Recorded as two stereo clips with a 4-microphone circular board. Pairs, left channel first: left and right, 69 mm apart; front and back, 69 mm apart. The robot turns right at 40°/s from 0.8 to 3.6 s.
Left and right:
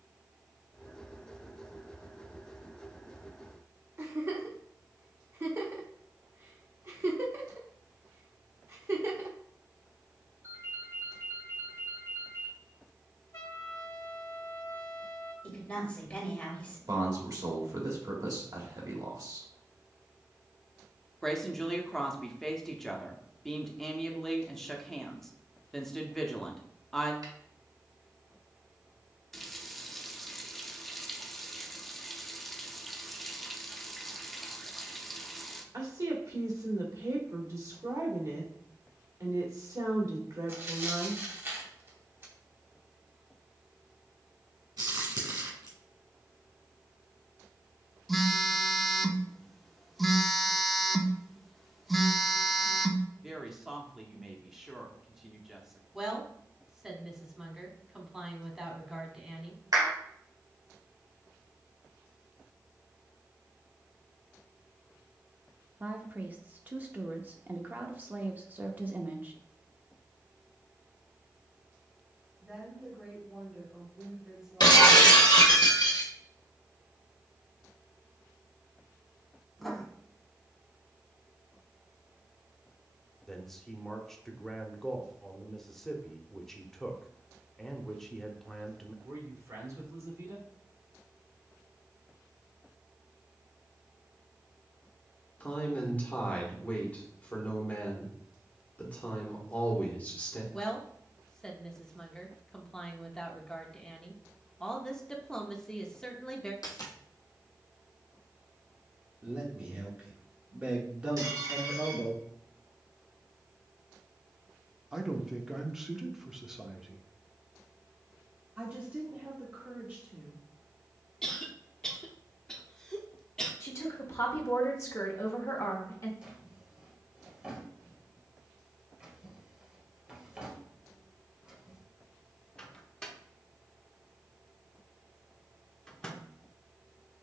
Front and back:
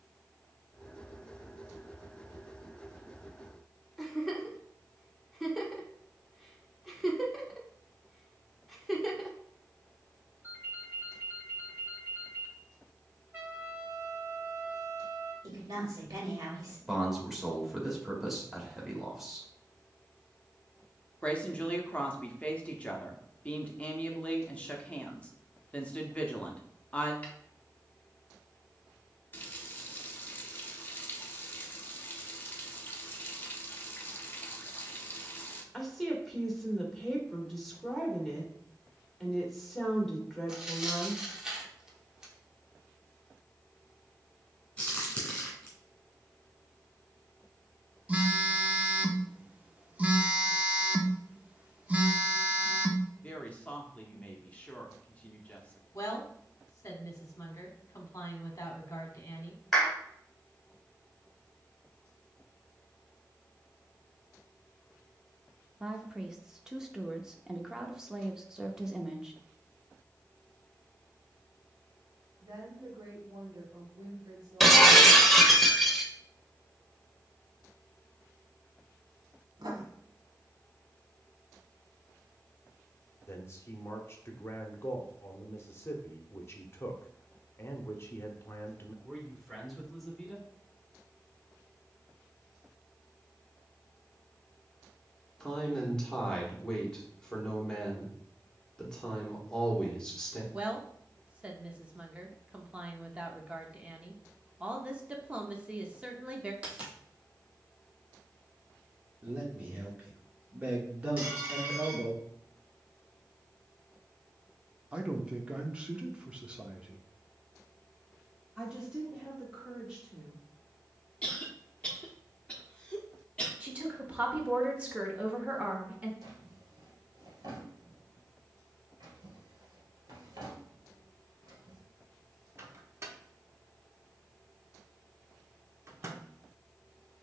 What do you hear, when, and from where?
4.0 s a giggle: 90° right, 0.9 m
10.4 s a ringtone: 125° right, 2.5 m
13.3 s a trumpet: 120° left, 1.6 m
15.4 s a woman speaking: 155° left, 2 m
16.9 s a man speaking: 95° right, 1.6 m
21.2 s a woman speaking: 15° left, 0.7 m
27.2 s a snare drum: 70° right, 0.9 m
29.3 s a running tap: 5° left, 0.6 m
35.7 s a woman speaking: 85° right, 1.5 m
40.5 s tearing paper: 110° right, 1.0 m
44.8 s a crack: 75° right, 2.5 m
48.1 s a phone buzzing: 175° left, 0.6 m
53.2 s a woman speaking: 10° right, 0.8 m
55.9 s a woman speaking: 10° right, 1.0 m
59.7 s a clap: 85° right, 2.5 m
65.8 s a woman speaking: 110° right, 0.7 m
72.4 s a woman speaking: 170° right, 1.8 m
74.6 s breaking glass: 90° left, 0.8 m
79.6 s writing: straight behind, 1.2 m
83.3 s a man speaking: 10° left, 0.8 m
89.0 s a man speaking: 90° right, 1.5 m
95.4 s a man speaking: 65° left, 1.4 m
100.5 s a woman speaking: 150° left, 0.7 m
106.6 s a dropped coin: 110° left, 1.2 m
109.2 s a man speaking: 140° right, 1.2 m
111.2 s dishes clattering: 115° right, 2 m
114.9 s a man speaking: 160° right, 0.7 m
118.6 s a woman speaking: 120° right, 1.1 m
121.2 s a cough: 30° left, 1.0 m
123.6 s a woman speaking: 115° left, 1.3 m
126.2 s a drawer: 165° right, 1.9 m
132.6 s a microwave: 160° left, 0.7 m